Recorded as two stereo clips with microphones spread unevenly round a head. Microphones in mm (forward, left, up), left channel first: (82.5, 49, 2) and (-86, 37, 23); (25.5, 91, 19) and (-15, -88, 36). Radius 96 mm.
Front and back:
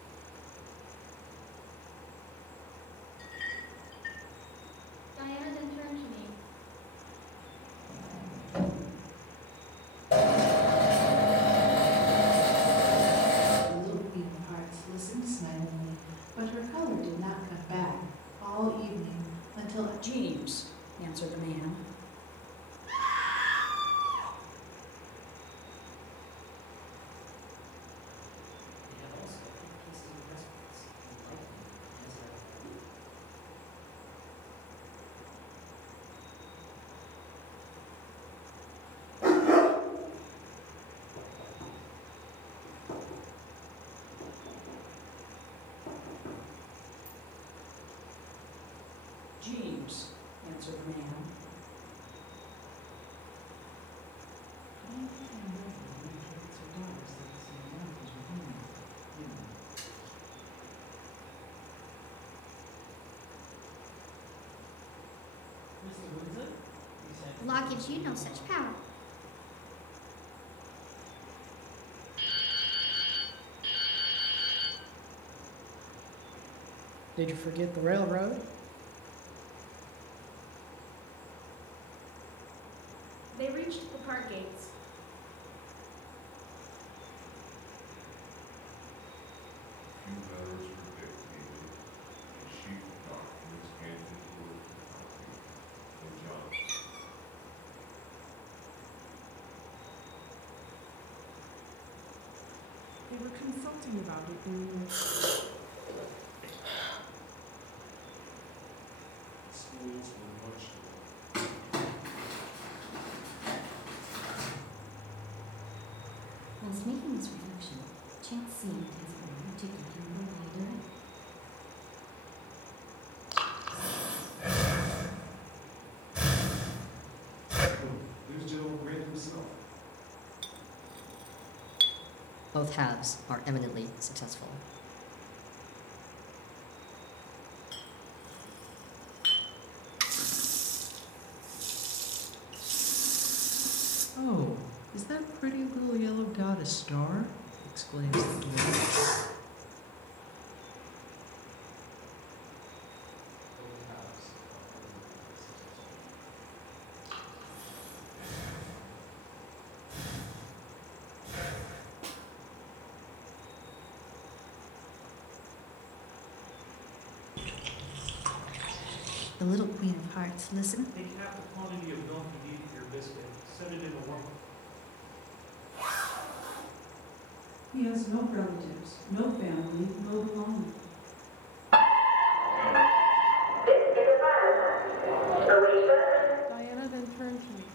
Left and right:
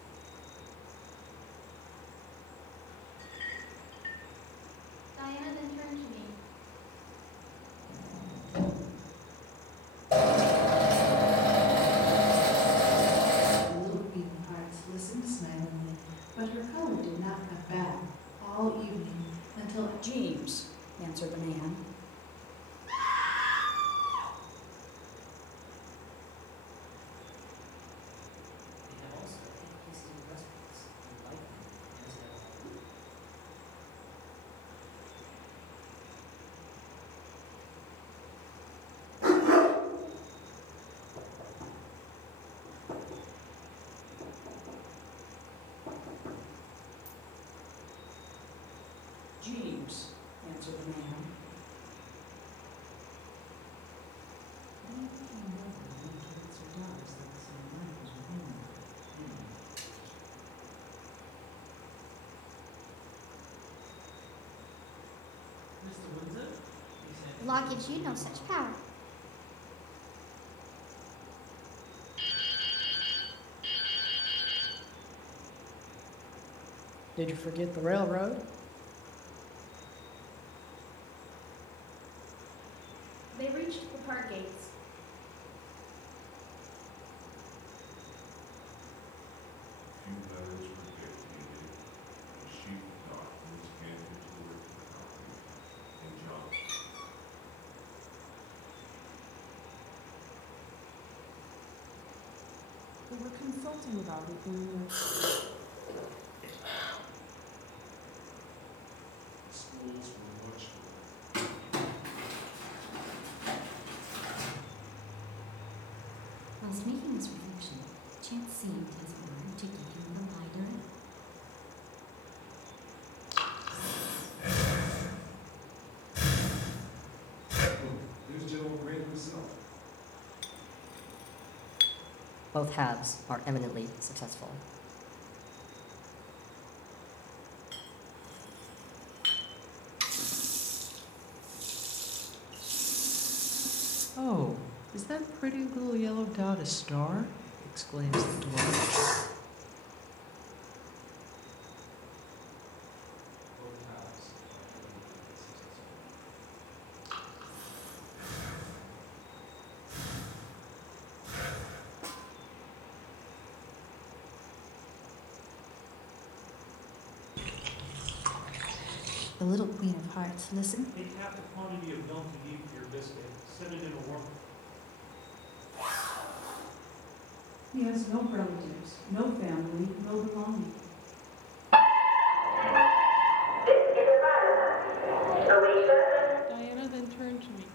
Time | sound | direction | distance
3.2 | a clink | 5° right | 1.3 m
5.2 | a woman speaking | 85° right | 4 m
7.9 | a sliding door | 95° left | 1.2 m
10.1 | a drill | 60° right | 4 m
13.7 | a woman speaking | 135° left | 3 m
20.0 | a woman speaking | 10° left | 1.1 m
22.9 | a scream | 135° right | 3 m
28.9 | a man speaking | 55° right | 2.5 m
32.6 | a whoosh | 75° right | 4 m
39.2 | a dog barking | 95° right | 2 m
41.1 | knocking | 50° right | 2.5 m
47.0 | a ringtone | 115° right | 3 m
49.4 | a woman speaking | straight behind | 2.5 m
54.8 | a woman speaking | 75° right | 1.6 m
59.8 | a splash | 100° right | 4 m
65.8 | a woman speaking | 95° right | 1.2 m
67.4 | a woman speaking | 30° right | 0.6 m
72.2 | dripping | 155° right | 2.5 m
77.2 | a man speaking | 160° left | 0.6 m
83.3 | a woman speaking | 170° right | 1.6 m
89.8 | a man speaking | 90° right | 4 m
96.5 | a squeak | 145° left | 2.5 m
103.1 | a woman speaking | 175° right | 0.7 m
104.9 | a gasp | 175° left | 1.8 m
109.5 | a man speaking | 95° right | 1.6 m
111.3 | crumpling | 85° right | 4 m
114.7 | a bird | 150° left | 2.5 m
116.6 | a woman speaking | 105° right | 1.0 m
123.3 | breathing | 105° left | 1.2 m
127.8 | a man speaking | straight behind | 2.5 m
130.4 | a clink | 120° left | 0.5 m
132.5 | a man speaking | straight ahead | 0.5 m
137.7 | a clink | 20° right | 3 m
140.0 | a running tap | 165° right | 0.6 m
144.2 | a woman speaking | 10° right | 0.6 m
148.0 | crushing | 15° right | 1.6 m
153.6 | a man speaking | 115° right | 3.5 m
157.1 | breathing | 115° right | 1.2 m
162.0 | a snare drum | 175° right | 0.6 m
167.4 | chewing | 130° right | 0.6 m
169.4 | a woman speaking | 10° left | 0.5 m
170.9 | a man speaking | 165° right | 2.5 m
174.3 | a zipper | straight behind | 4 m
177.7 | a woman speaking | 30° right | 1.3 m
181.7 | a fire alarm | 155° right | 3.5 m
186.5 | a woman speaking | 60° left | 0.5 m